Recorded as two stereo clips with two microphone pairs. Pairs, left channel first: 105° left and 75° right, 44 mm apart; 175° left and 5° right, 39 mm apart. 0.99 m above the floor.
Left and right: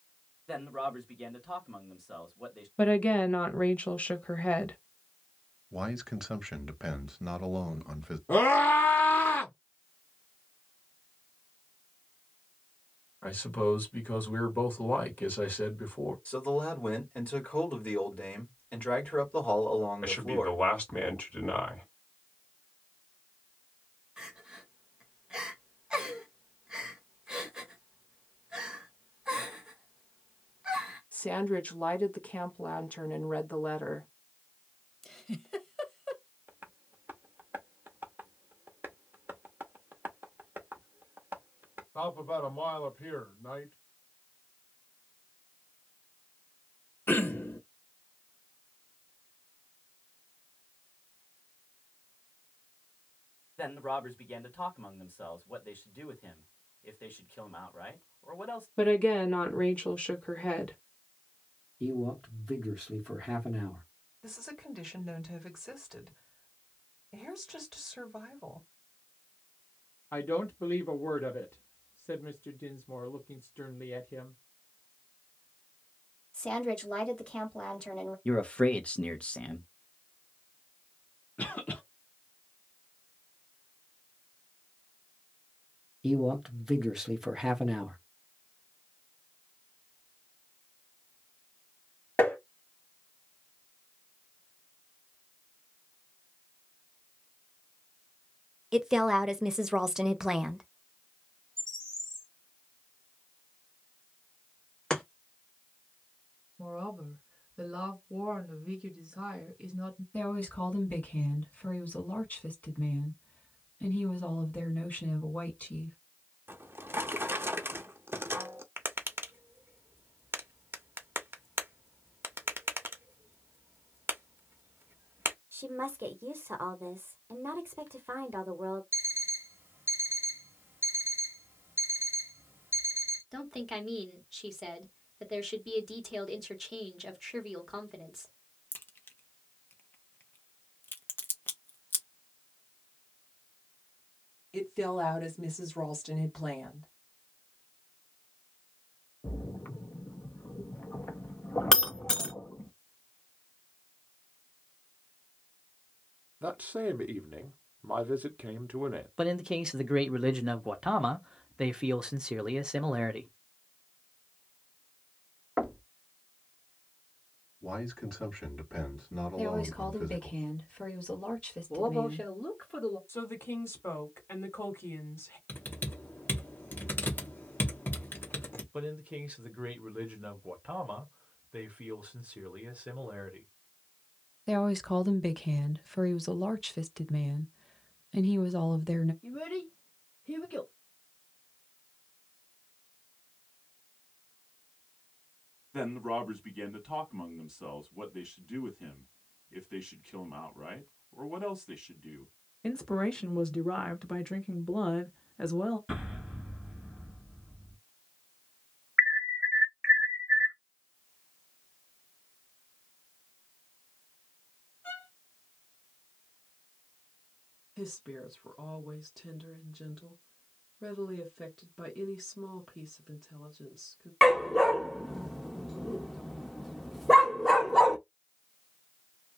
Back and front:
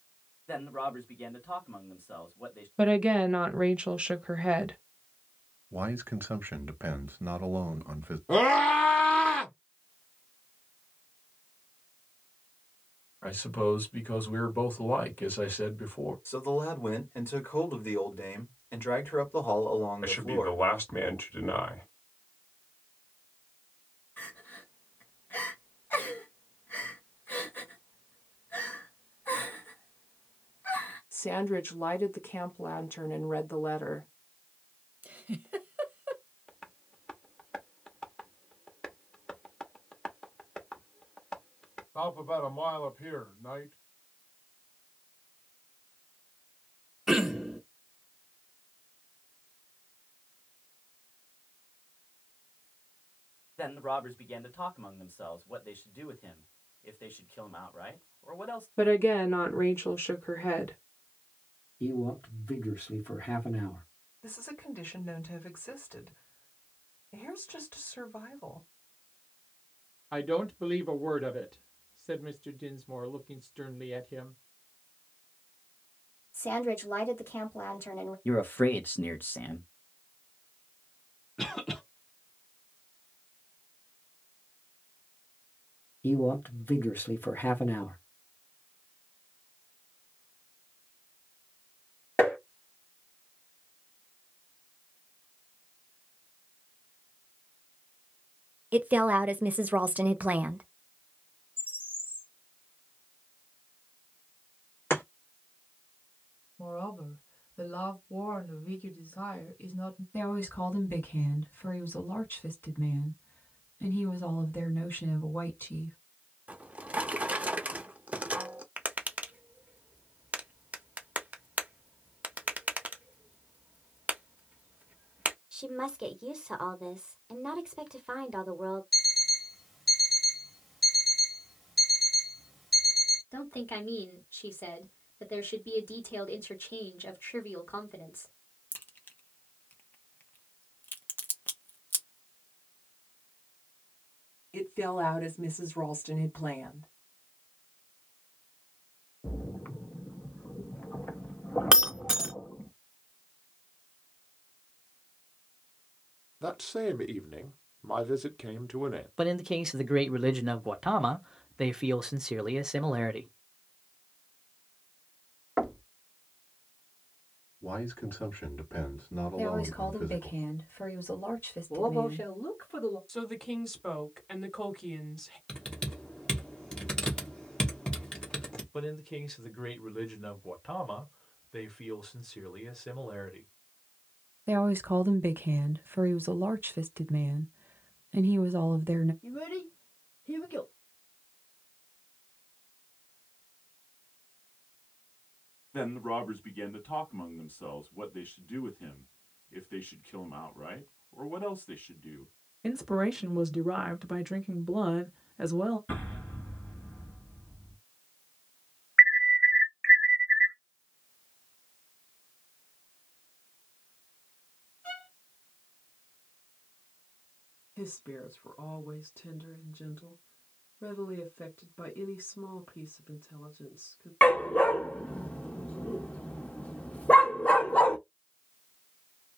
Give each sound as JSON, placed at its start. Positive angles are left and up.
{"t": 0.5, "sound": "a man speaking", "azimuth_deg": -165, "distance_m": 1.3}
{"t": 2.8, "sound": "a woman speaking", "azimuth_deg": 50, "distance_m": 0.7}
{"t": 5.7, "sound": "a man speaking", "azimuth_deg": 0, "distance_m": 0.6}
{"t": 8.3, "sound": "a scream", "azimuth_deg": 120, "distance_m": 1.1}
{"t": 13.2, "sound": "a man speaking", "azimuth_deg": 145, "distance_m": 1.4}
{"t": 16.2, "sound": "a man speaking", "azimuth_deg": 160, "distance_m": 1.7}
{"t": 20.0, "sound": "a man speaking", "azimuth_deg": 160, "distance_m": 1.9}
{"t": 24.2, "sound": "crying", "azimuth_deg": -145, "distance_m": 1.3}
{"t": 31.1, "sound": "a woman speaking", "azimuth_deg": 165, "distance_m": 0.8}
{"t": 35.0, "sound": "a giggle", "azimuth_deg": 25, "distance_m": 0.6}
{"t": 36.5, "sound": "tapping", "azimuth_deg": -105, "distance_m": 0.7}
{"t": 42.0, "sound": "a man speaking", "azimuth_deg": 145, "distance_m": 1.4}
{"t": 47.1, "sound": "throat clearing", "azimuth_deg": 80, "distance_m": 0.9}
{"t": 53.6, "sound": "a man speaking", "azimuth_deg": 145, "distance_m": 1.3}
{"t": 58.8, "sound": "a woman speaking", "azimuth_deg": 170, "distance_m": 1.4}
{"t": 61.8, "sound": "a man speaking", "azimuth_deg": -170, "distance_m": 1.5}
{"t": 64.2, "sound": "a woman speaking", "azimuth_deg": -160, "distance_m": 1.8}
{"t": 70.1, "sound": "a woman speaking", "azimuth_deg": 90, "distance_m": 0.7}
{"t": 76.3, "sound": "a woman speaking", "azimuth_deg": 175, "distance_m": 1.8}
{"t": 78.2, "sound": "a man speaking", "azimuth_deg": 165, "distance_m": 0.6}
{"t": 81.4, "sound": "a cough", "azimuth_deg": 95, "distance_m": 0.7}
{"t": 86.0, "sound": "a man speaking", "azimuth_deg": -155, "distance_m": 0.9}
{"t": 92.2, "sound": "tapping", "azimuth_deg": 150, "distance_m": 1.0}
{"t": 98.7, "sound": "a woman speaking", "azimuth_deg": -5, "distance_m": 0.6}
{"t": 101.6, "sound": "a bird", "azimuth_deg": 175, "distance_m": 1.9}
{"t": 104.9, "sound": "chopping", "azimuth_deg": 180, "distance_m": 1.3}
{"t": 106.6, "sound": "a woman speaking", "azimuth_deg": -150, "distance_m": 2.0}
{"t": 110.1, "sound": "a woman speaking", "azimuth_deg": 155, "distance_m": 2.0}
{"t": 116.5, "sound": "a drawer", "azimuth_deg": -50, "distance_m": 0.5}
{"t": 118.8, "sound": "tapping", "azimuth_deg": -50, "distance_m": 0.6}
{"t": 125.5, "sound": "a woman speaking", "azimuth_deg": -70, "distance_m": 0.8}
{"t": 128.9, "sound": "an alarm clock", "azimuth_deg": -85, "distance_m": 0.8}
{"t": 133.3, "sound": "a woman speaking", "azimuth_deg": -160, "distance_m": 1.6}
{"t": 138.7, "sound": "a crack", "azimuth_deg": 140, "distance_m": 0.6}
{"t": 144.5, "sound": "a woman speaking", "azimuth_deg": -170, "distance_m": 1.6}
{"t": 149.2, "sound": "a splash", "azimuth_deg": 140, "distance_m": 0.6}
{"t": 151.7, "sound": "breaking glass", "azimuth_deg": 50, "distance_m": 0.9}
{"t": 156.4, "sound": "a man speaking", "azimuth_deg": -80, "distance_m": 0.7}
{"t": 159.2, "sound": "a man speaking", "azimuth_deg": -45, "distance_m": 0.6}
{"t": 165.6, "sound": "knocking", "azimuth_deg": -65, "distance_m": 0.5}
{"t": 167.6, "sound": "a man speaking", "azimuth_deg": -170, "distance_m": 1.9}
{"t": 169.4, "sound": "a woman speaking", "azimuth_deg": 170, "distance_m": 1.8}
{"t": 171.7, "sound": "a man speaking", "azimuth_deg": 165, "distance_m": 1.7}
{"t": 173.1, "sound": "a woman speaking", "azimuth_deg": 95, "distance_m": 1.1}
{"t": 175.5, "sound": "typing on a keyboard", "azimuth_deg": 110, "distance_m": 0.9}
{"t": 178.7, "sound": "a man speaking", "azimuth_deg": -105, "distance_m": 1.0}
{"t": 184.5, "sound": "a woman speaking", "azimuth_deg": 10, "distance_m": 0.5}
{"t": 189.2, "sound": "a child speaking", "azimuth_deg": 160, "distance_m": 0.6}
{"t": 195.7, "sound": "a man speaking", "azimuth_deg": -150, "distance_m": 2.0}
{"t": 202.6, "sound": "a woman speaking", "azimuth_deg": 55, "distance_m": 0.8}
{"t": 205.9, "sound": "an explosion", "azimuth_deg": -155, "distance_m": 2.0}
{"t": 209.0, "sound": "an alarm", "azimuth_deg": -80, "distance_m": 1.1}
{"t": 214.8, "sound": "a violin", "azimuth_deg": 130, "distance_m": 1.4}
{"t": 217.8, "sound": "a woman speaking", "azimuth_deg": -165, "distance_m": 1.2}
{"t": 224.2, "sound": "a dog barking", "azimuth_deg": -165, "distance_m": 0.6}